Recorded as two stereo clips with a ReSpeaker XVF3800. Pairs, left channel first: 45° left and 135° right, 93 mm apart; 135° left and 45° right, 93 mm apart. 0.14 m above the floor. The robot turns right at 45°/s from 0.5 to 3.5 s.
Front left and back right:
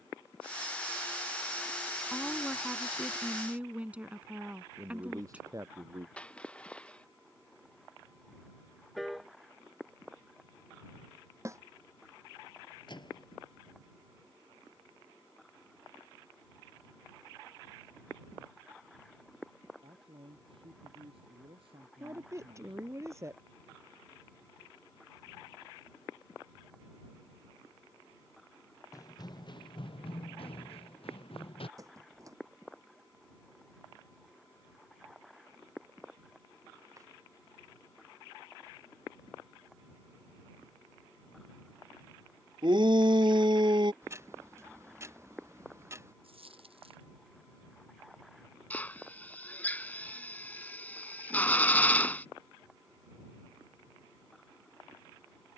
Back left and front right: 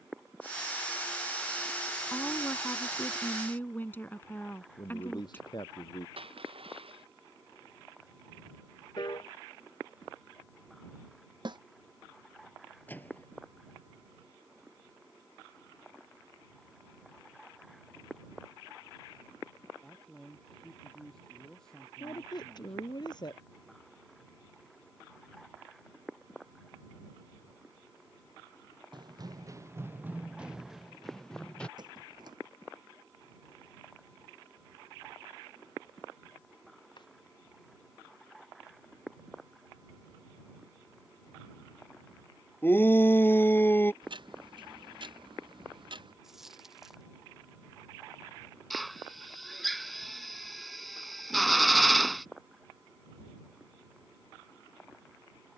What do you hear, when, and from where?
2.1 s a woman speaking: 110° left; by 5.5 s 170° left
4.8 s a man speaking: 175° left
6.2 s crushing: 35° right
9.0 s a piano: 135° left
11.4 s a snare drum: 80° right
12.9 s a microwave: 65° left
19.8 s a man speaking: 140° right
22.0 s a woman speaking: 170° left
28.9 s running footsteps: 5° right; by 31.7 s 55° left
31.8 s a squeak: 85° right
37.0 s a drawer: 170° left
42.6 s a shout: 160° right
44.0 s ticking: 75° right
46.2 s a dropped coin: 130° right
48.7 s a drill: 45° left